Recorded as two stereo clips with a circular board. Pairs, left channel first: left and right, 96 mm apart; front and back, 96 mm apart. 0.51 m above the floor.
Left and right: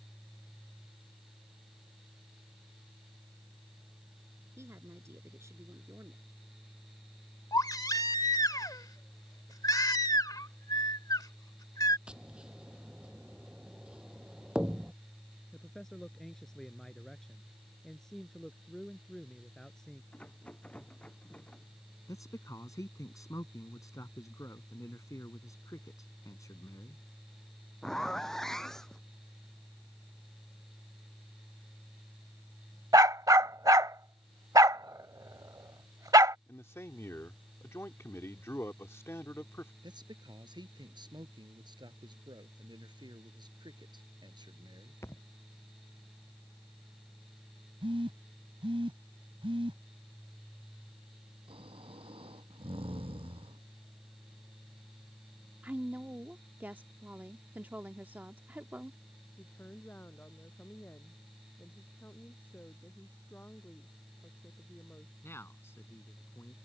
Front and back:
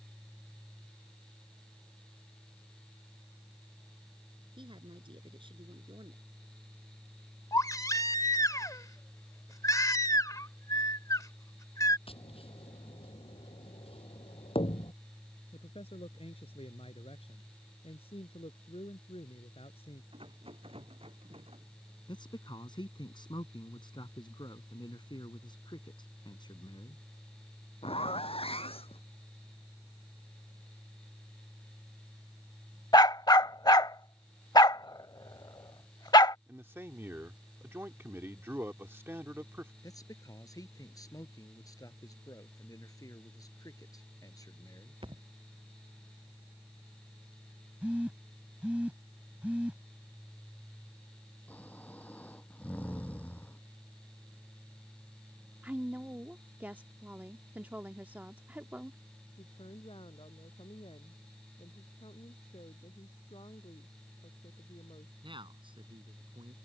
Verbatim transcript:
He had an idea that it should be one of your nests. The professor looked anxiously in my direction, and seemed to look through and through me without seeing. That's because he thinks smoking would stop his growth and interfere with his cricket, answered Mary. In the same year, a joint committee drew up a standard of perfect. That's because he thinks smoking would stop his growth and interfere with his cricket, answered Mary. I know, gasped Polly, controlling her sobs. I won't. He turned round on their coming in, and his countenance showed that he strongly partook of the emotion. Now, said he to the point,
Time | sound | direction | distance
4.6 | a woman speaking | 150° right | ?
7.5 | a baby crying | 50° left | ?
12.1 | tapping | 10° right | ?
15.5 | a man speaking | 5° left | ?
20.1 | a rattle | 165° left | ?
22.1 | a man speaking | 35° left | ?
27.8 | a zipper | 5° left | ?
32.9 | a dog barking | 40° right | ?
36.5 | a man speaking | 130° left | ?
39.8 | a man speaking | 50° right | ?
45.0 | a thud | 150° left | ?
47.8 | a phone buzzing | 105° right | ?
51.5 | snoring | 75° right | ?
55.6 | a woman speaking | 130° right | ?
59.4 | a woman speaking | 20° left | ?
65.2 | a man speaking | 155° left | ?